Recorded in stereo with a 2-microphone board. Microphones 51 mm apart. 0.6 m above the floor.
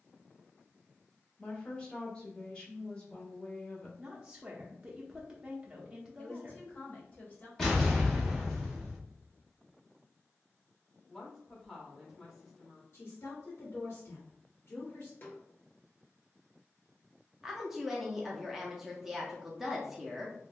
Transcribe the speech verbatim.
My first observation was by way of Not swear that you put the banknote into the It was letter. too comic to have stumped him. Once Papa went to my sister Marie. She stopped at the doorstep, drew her... Haven't you any of your amateur theatrical duds here?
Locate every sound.
1.4 s a woman speaking: 20° left (ahead or behind), 1.5 m
4.0 s a woman speaking: 15° right (ahead or behind), 0.7 m
6.2 s a woman speaking: 30° left (ahead or behind), 1.7 m
7.6 s an explosion: 5° left (ahead or behind), 1.3 m
11.1 s a woman speaking: centre (ahead or behind), 1.6 m
12.9 s a woman speaking: 45° left (ahead or behind), 1.2 m
15.2 s a snare drum: 40° left (ahead or behind), 0.9 m
17.4 s a woman speaking: 5° right (ahead or behind), 0.6 m